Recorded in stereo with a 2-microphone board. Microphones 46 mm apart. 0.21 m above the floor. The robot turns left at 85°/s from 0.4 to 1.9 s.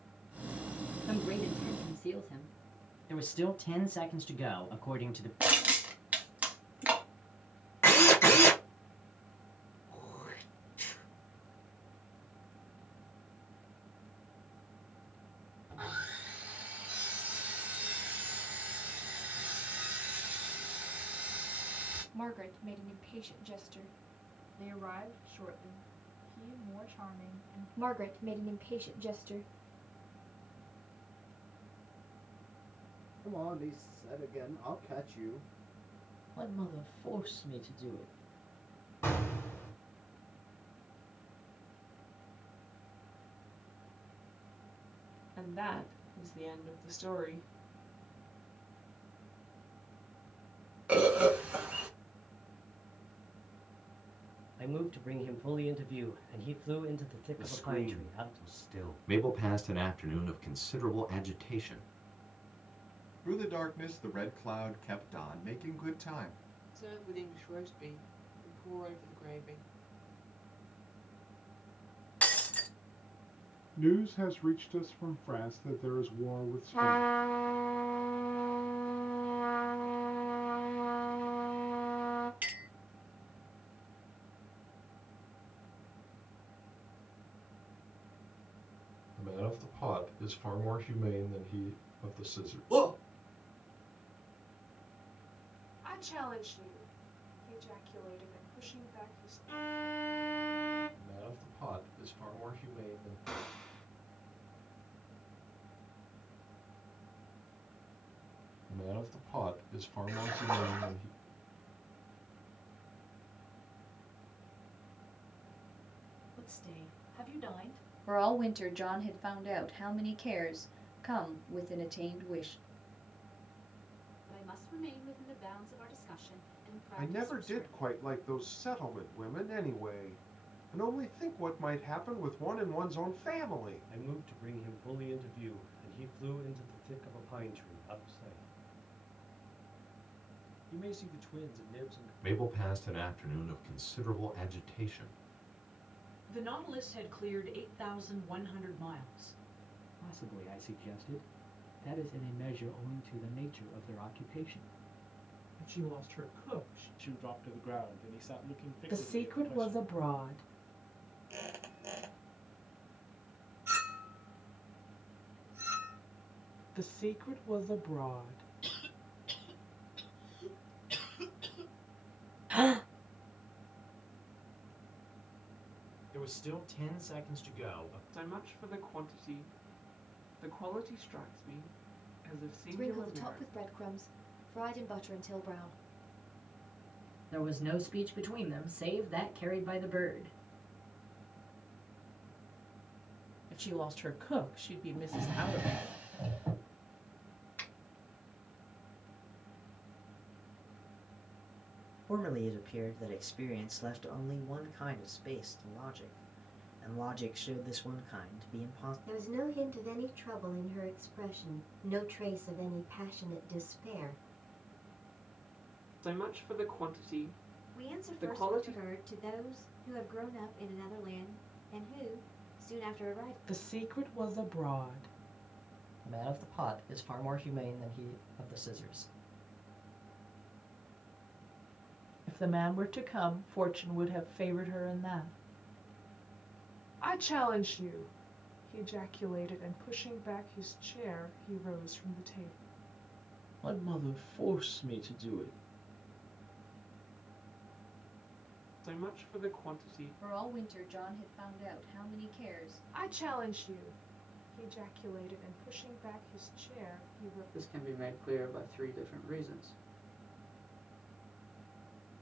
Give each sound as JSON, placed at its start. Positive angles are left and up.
{"t": 1.1, "sound": "a man speaking", "azimuth_deg": -175, "distance_m": 1.6}
{"t": 3.1, "sound": "a man speaking", "side_deg": 35, "distance_m": 1.4}
{"t": 5.4, "sound": "crushing", "side_deg": -40, "distance_m": 1.3}
{"t": 7.8, "sound": "a drill", "side_deg": 70, "distance_m": 1.8}
{"t": 9.9, "sound": "throat clearing", "side_deg": 45, "distance_m": 0.7}
{"t": 15.7, "sound": "sawing", "side_deg": -35, "distance_m": 2.5}
{"t": 22.1, "sound": "a woman speaking", "side_deg": -15, "distance_m": 1.1}
{"t": 24.6, "sound": "a woman speaking", "side_deg": -40, "distance_m": 2.5}
{"t": 27.8, "sound": "a woman speaking", "side_deg": -50, "distance_m": 2.0}
{"t": 33.2, "sound": "a man speaking", "side_deg": -30, "distance_m": 1.4}
{"t": 36.4, "sound": "a man speaking", "side_deg": 35, "distance_m": 1.3}
{"t": 39.0, "sound": "an explosion", "side_deg": 75, "distance_m": 2.0}
{"t": 45.4, "sound": "a woman speaking", "side_deg": 0, "distance_m": 1.2}
{"t": 50.9, "sound": "a bird", "side_deg": -30, "distance_m": 1.8}
{"t": 54.6, "sound": "a man speaking", "side_deg": -30, "distance_m": 1.1}
{"t": 57.4, "sound": "a man speaking", "side_deg": 5, "distance_m": 1.5}
{"t": 59.1, "sound": "a man speaking", "side_deg": -5, "distance_m": 1.5}
{"t": 63.2, "sound": "a man speaking", "side_deg": 30, "distance_m": 1.5}
{"t": 66.8, "sound": "a woman speaking", "side_deg": 5, "distance_m": 1.8}
{"t": 72.2, "sound": "breaking glass", "side_deg": 35, "distance_m": 0.7}
{"t": 73.8, "sound": "a man speaking", "side_deg": 40, "distance_m": 1.4}
{"t": 76.7, "sound": "a trumpet", "side_deg": 30, "distance_m": 1.0}
{"t": 82.4, "sound": "a clink", "side_deg": -40, "distance_m": 2.0}
{"t": 89.2, "sound": "a man speaking", "side_deg": -15, "distance_m": 2.5}
{"t": 92.7, "sound": "a shout", "side_deg": -30, "distance_m": 1.4}
{"t": 95.8, "sound": "a woman speaking", "side_deg": 0, "distance_m": 1.6}
{"t": 99.5, "sound": "a violin", "side_deg": 60, "distance_m": 0.6}
{"t": 101.0, "sound": "a man speaking", "side_deg": -30, "distance_m": 3.0}
{"t": 103.3, "sound": "a gunshot", "side_deg": 15, "distance_m": 1.0}
{"t": 108.7, "sound": "a man speaking", "side_deg": -10, "distance_m": 1.6}
{"t": 110.1, "sound": "a splash", "side_deg": -65, "distance_m": 2.5}
{"t": 116.4, "sound": "a woman speaking", "side_deg": 30, "distance_m": 2.0}
{"t": 118.1, "sound": "a woman speaking", "side_deg": -5, "distance_m": 1.1}
{"t": 124.3, "sound": "a woman speaking", "side_deg": 20, "distance_m": 1.5}
{"t": 127.0, "sound": "a man speaking", "side_deg": 20, "distance_m": 1.1}
{"t": 133.9, "sound": "a man speaking", "side_deg": -25, "distance_m": 1.0}
{"t": 140.7, "sound": "a man speaking", "side_deg": 5, "distance_m": 1.2}
{"t": 142.2, "sound": "a man speaking", "side_deg": 15, "distance_m": 2.0}
{"t": 146.3, "sound": "a woman speaking", "side_deg": -30, "distance_m": 2.5}
{"t": 150.0, "sound": "a man speaking", "side_deg": 40, "distance_m": 1.4}
{"t": 155.6, "sound": "a woman speaking", "side_deg": -65, "distance_m": 2.5}
{"t": 157.0, "sound": "a man speaking", "side_deg": 15, "distance_m": 1.2}
{"t": 158.9, "sound": "a woman speaking", "side_deg": 25, "distance_m": 1.4}
{"t": 161.3, "sound": "a squeak", "side_deg": -80, "distance_m": 0.8}
{"t": 163.7, "sound": "a clink", "side_deg": -70, "distance_m": 2.0}
{"t": 166.8, "sound": "a woman speaking", "side_deg": 30, "distance_m": 1.1}
{"t": 168.6, "sound": "a cough", "side_deg": 25, "distance_m": 2.0}
{"t": 172.5, "sound": "a gasp", "side_deg": -30, "distance_m": 0.6}
{"t": 176.1, "sound": "a man speaking", "side_deg": 15, "distance_m": 1.8}
{"t": 178.1, "sound": "a woman speaking", "side_deg": -20, "distance_m": 1.3}
{"t": 182.7, "sound": "a woman speaking", "side_deg": 25, "distance_m": 1.1}
{"t": 187.3, "sound": "a man speaking", "side_deg": -30, "distance_m": 3.0}
{"t": 193.5, "sound": "a woman speaking", "side_deg": 5, "distance_m": 1.1}
{"t": 194.9, "sound": "a drawer", "side_deg": -35, "distance_m": 2.5}
{"t": 197.6, "sound": "a finger snap", "side_deg": 50, "distance_m": 1.9}
{"t": 202.1, "sound": "a man speaking", "side_deg": 0, "distance_m": 1.0}
{"t": 209.1, "sound": "a woman speaking", "side_deg": -60, "distance_m": 2.5}
{"t": 216.0, "sound": "a woman speaking", "side_deg": -30, "distance_m": 2.5}
{"t": 217.8, "sound": "a woman speaking", "side_deg": 15, "distance_m": 1.8}
{"t": 223.5, "sound": "a woman speaking", "side_deg": 20, "distance_m": 1.1}
{"t": 226.1, "sound": "a man speaking", "side_deg": -30, "distance_m": 1.2}
{"t": 232.3, "sound": "a woman speaking", "side_deg": -20, "distance_m": 1.0}
{"t": 237.0, "sound": "a woman speaking", "side_deg": 35, "distance_m": 1.1}
{"t": 243.6, "sound": "a man speaking", "side_deg": 10, "distance_m": 1.0}
{"t": 248.8, "sound": "a woman speaking", "side_deg": 15, "distance_m": 1.2}
{"t": 250.2, "sound": "a woman speaking", "side_deg": -15, "distance_m": 1.1}
{"t": 252.9, "sound": "a woman speaking", "side_deg": -25, "distance_m": 1.2}
{"t": 257.5, "sound": "a man speaking", "side_deg": -35, "distance_m": 2.5}